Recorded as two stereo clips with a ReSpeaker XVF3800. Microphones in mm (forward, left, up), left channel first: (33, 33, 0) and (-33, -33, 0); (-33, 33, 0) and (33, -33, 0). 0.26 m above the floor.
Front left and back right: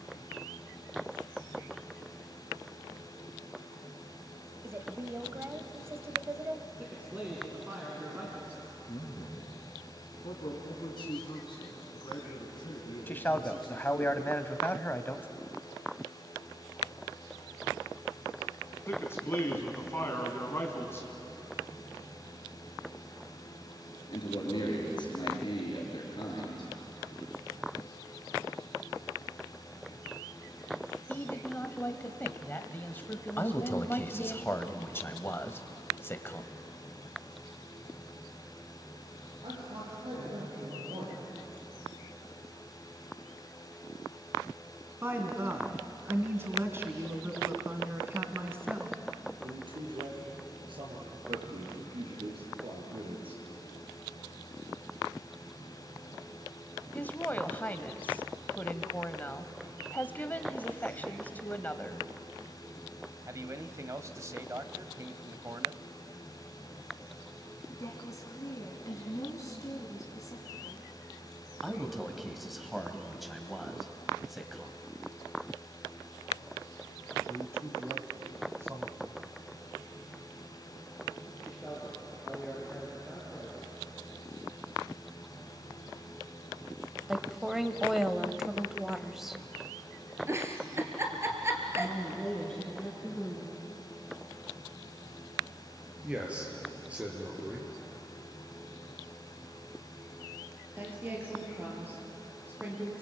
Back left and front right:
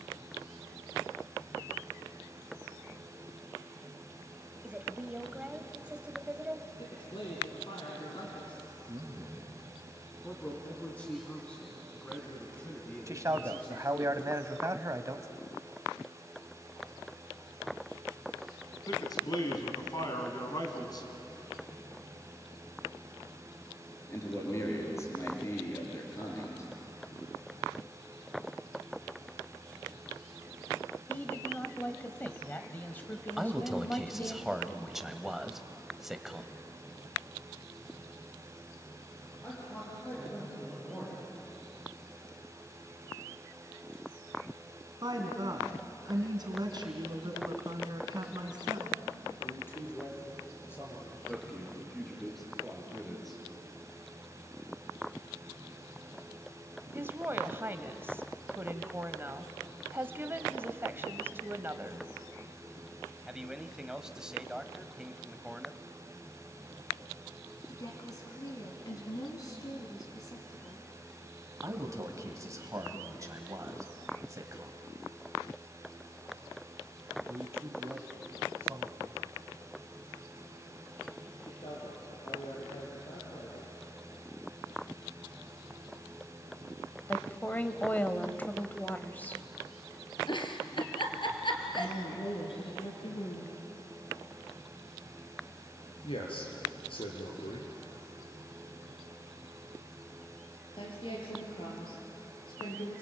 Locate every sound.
4.6 s a woman speaking: 110° right, 1.7 m
6.8 s a man speaking: 155° left, 3 m
8.9 s a man speaking: 5° left, 3.5 m
10.2 s a man speaking: 65° left, 3 m
13.1 s a man speaking: 10° right, 1.2 m
18.9 s a man speaking: 105° left, 3 m
24.1 s a man speaking: 80° left, 5.5 m
31.1 s a man speaking: 90° left, 1.1 m
33.4 s a man speaking: 35° left, 1.4 m
39.4 s a man speaking: 160° right, 8.5 m
45.0 s a woman speaking: 75° right, 2.5 m
49.4 s a man speaking: 160° right, 4.5 m
51.3 s a man speaking: 135° right, 5 m
56.9 s a woman speaking: 5° right, 1.4 m
63.3 s a man speaking: 120° right, 1.1 m
67.7 s a woman speaking: 95° left, 2.5 m
71.6 s a man speaking: 45° right, 1.7 m
77.3 s a man speaking: 90° right, 1.6 m
81.4 s a man speaking: 135° left, 4 m
87.1 s a woman speaking: 150° left, 1.2 m
90.3 s a giggle: 165° left, 2.5 m
91.8 s a woman speaking: 125° left, 3 m
96.0 s a man speaking: 150° left, 5 m
100.8 s a woman speaking: 155° left, 6.5 m